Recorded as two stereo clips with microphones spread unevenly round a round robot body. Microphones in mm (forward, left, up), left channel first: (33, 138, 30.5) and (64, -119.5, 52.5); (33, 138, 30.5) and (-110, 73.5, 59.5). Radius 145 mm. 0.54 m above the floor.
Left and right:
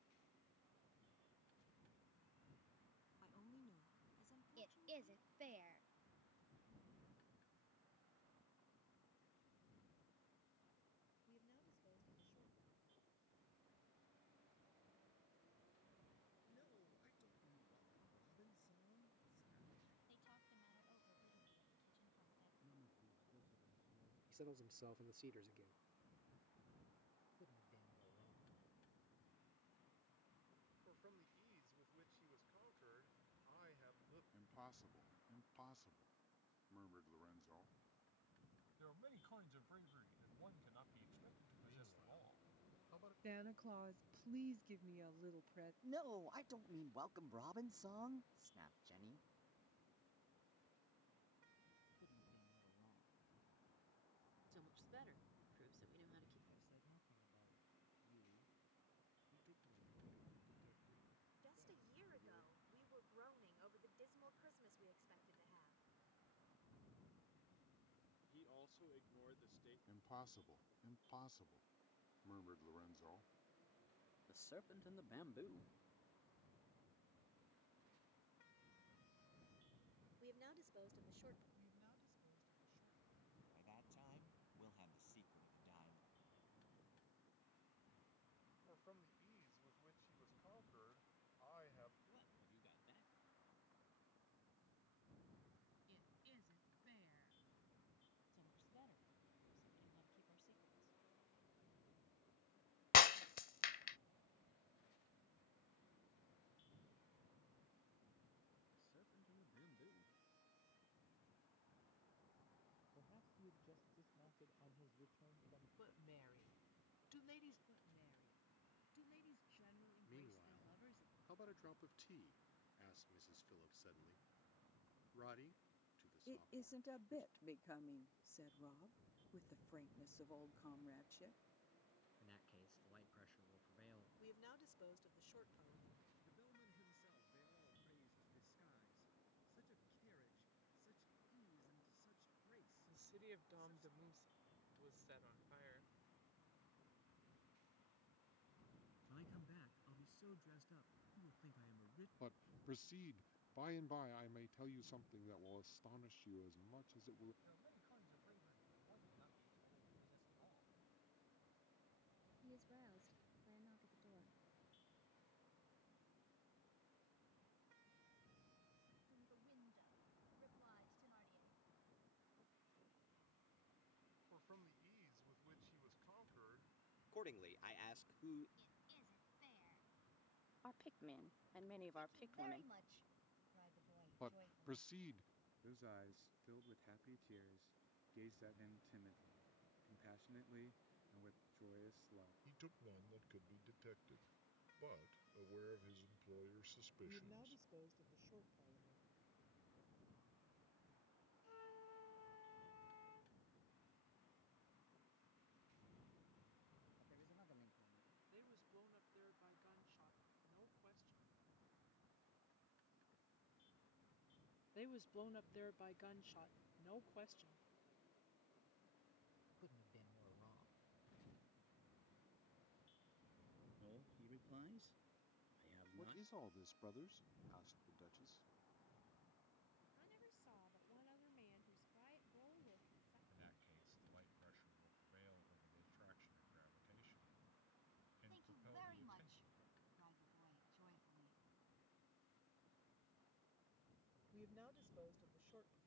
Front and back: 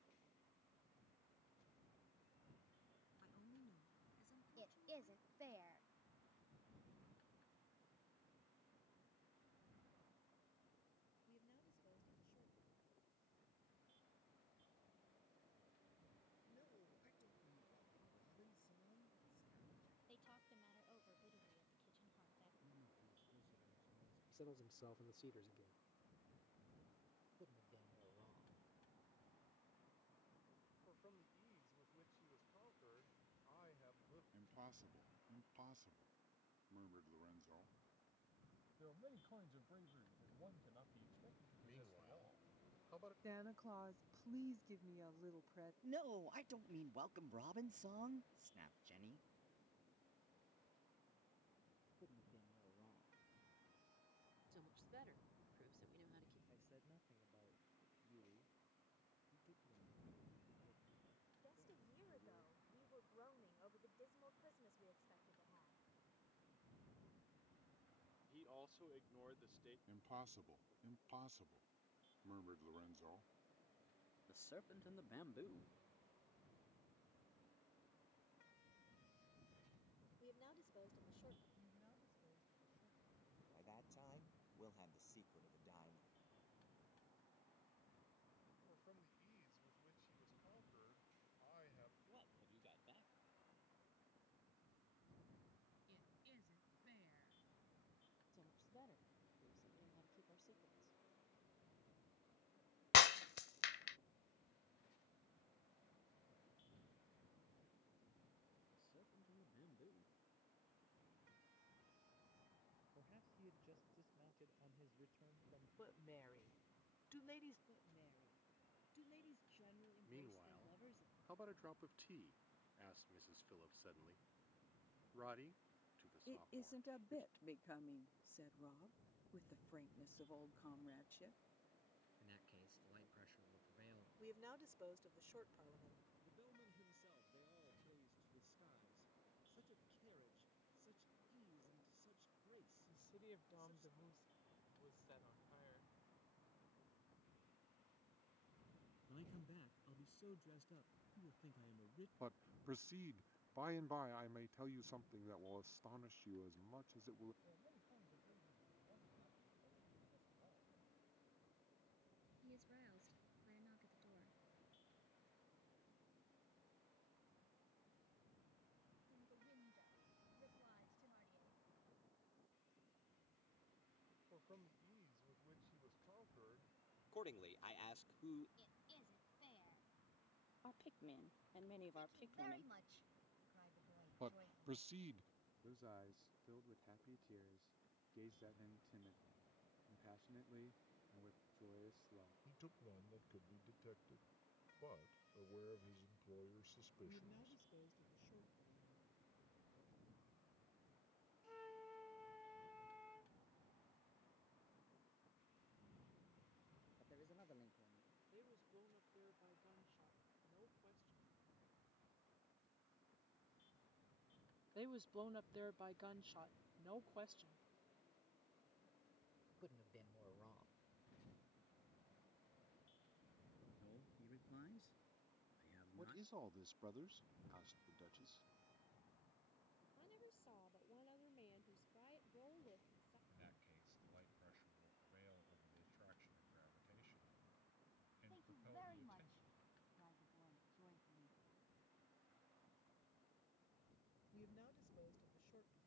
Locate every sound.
3.2 s a woman speaking: 30° left; by 5.6 s 35° left
4.6 s a woman speaking: 85° right
11.3 s a woman speaking: 45° left
16.5 s a man speaking: 50° left
20.1 s a woman speaking: 110° left
22.6 s a man speaking: 165° right
24.3 s a man speaking: 30° right
27.4 s a man speaking: 150° left
30.9 s a man speaking: 45° right
34.3 s a man speaking: straight behind
38.8 s a man speaking: 85° right
41.6 s a man speaking: 110° left
43.2 s a woman speaking: 90° right
45.8 s a man speaking: 155° right
52.0 s a man speaking: 100° left
54.5 s a woman speaking: 130° right
56.5 s a man speaking: 130° left
59.3 s a man speaking: 40° right
61.4 s a woman speaking: 50° right
68.3 s a man speaking: 115° left
69.9 s a man speaking: 160° left
74.3 s a man speaking: 40° left
80.2 s a woman speaking: 30° right
81.5 s a woman speaking: 70° right
83.5 s a man speaking: 95° left
88.7 s a man speaking: 15° left
92.1 s a man speaking: 150° left
95.9 s a woman speaking: 135° right
98.3 s a woman speaking: 90° left
102.9 s breaking glass: 40° left
108.7 s a man speaking: 55° left
113.0 s a man speaking: 170° left
115.8 s a woman speaking: 95° left
117.7 s a woman speaking: 70° left
120.0 s a man speaking: 120° left
126.3 s a woman speaking: 40° left
132.2 s a man speaking: 175° right
134.2 s a woman speaking: 125° left
136.2 s a man speaking: 150° left
142.9 s a woman speaking: 35° right
149.1 s a man speaking: 75° left
152.2 s a man speaking: 125° left
157.4 s a man speaking: 95° right
162.4 s a woman speaking: 160° right
169.1 s a woman speaking: 125° right
174.3 s a man speaking: 85° right
177.1 s a man speaking: 50° left
178.6 s a woman speaking: 80° left
180.6 s a woman speaking: 15° left
181.9 s a woman speaking: 145° right
184.2 s a man speaking: 175° left
185.6 s a man speaking: 95° right
192.4 s a man speaking: 40° right
197.1 s a woman speaking: 5° right
201.4 s a flute: 110° left
207.0 s a man speaking: 90° left
208.3 s a woman speaking: 95° right
214.8 s a woman speaking: 145° left
219.6 s a man speaking: 110° left
223.8 s a man speaking: 20° right
226.0 s a man speaking: 150° left
230.0 s a woman speaking: 80° left
233.3 s a man speaking: 130° right
238.3 s a woman speaking: 55° right
244.3 s a woman speaking: straight ahead